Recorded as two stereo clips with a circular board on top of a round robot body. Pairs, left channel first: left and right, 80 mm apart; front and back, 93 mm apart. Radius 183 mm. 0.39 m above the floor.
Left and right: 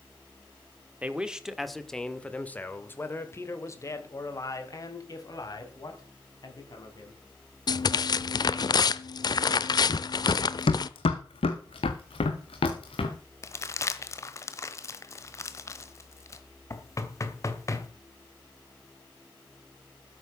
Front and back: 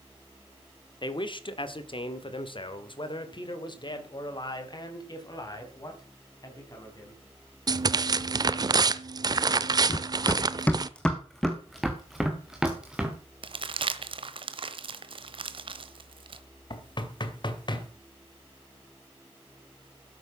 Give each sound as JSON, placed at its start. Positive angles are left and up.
{"t": 1.0, "sound": "a man speaking", "azimuth_deg": -20, "distance_m": 1.9}
{"t": 7.7, "sound": "tearing paper", "azimuth_deg": 130, "distance_m": 0.6}
{"t": 9.9, "sound": "running footsteps", "azimuth_deg": 50, "distance_m": 0.9}
{"t": 13.4, "sound": "crumpling", "azimuth_deg": 145, "distance_m": 1.2}
{"t": 16.7, "sound": "knocking", "azimuth_deg": 40, "distance_m": 2.0}